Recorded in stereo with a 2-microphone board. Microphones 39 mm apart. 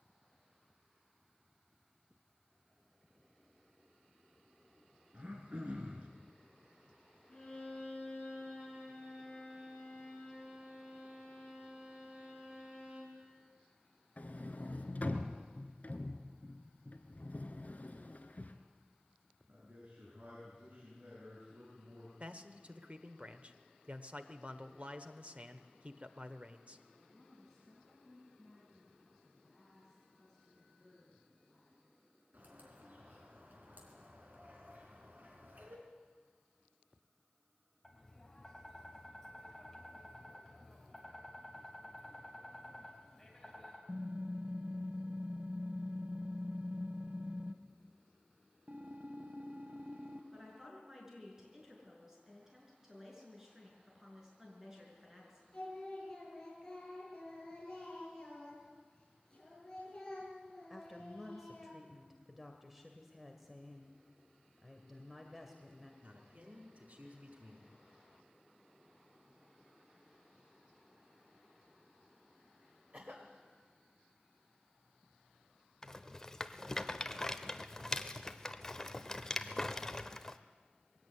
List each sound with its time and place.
5.1 s throat clearing: 35° right (ahead or behind), 4 m
7.3 s a violin: 15° left (ahead or behind), 6.5 m
14.2 s a sliding door: 50° left (ahead or behind), 1.6 m
19.5 s a man speaking: 50° right (ahead or behind), 7 m
22.2 s a man speaking: 40° right (ahead or behind), 1.3 m
26.9 s a woman speaking: 15° left (ahead or behind), 4.5 m
32.3 s a bird: 55° right (ahead or behind), 4 m
37.8 s tapping: 10° left (ahead or behind), 3.5 m
43.9 s typing on a keyboard: 50° right (ahead or behind), 1.5 m
50.3 s a woman speaking: 10° right (ahead or behind), 6.5 m
55.5 s singing: 20° left (ahead or behind), 8 m
60.7 s a woman speaking: 5° right (ahead or behind), 1.8 m
66.0 s a man speaking: 55° right (ahead or behind), 5 m
72.9 s a cough: 55° right (ahead or behind), 2 m
75.8 s a rattle: 20° left (ahead or behind), 0.9 m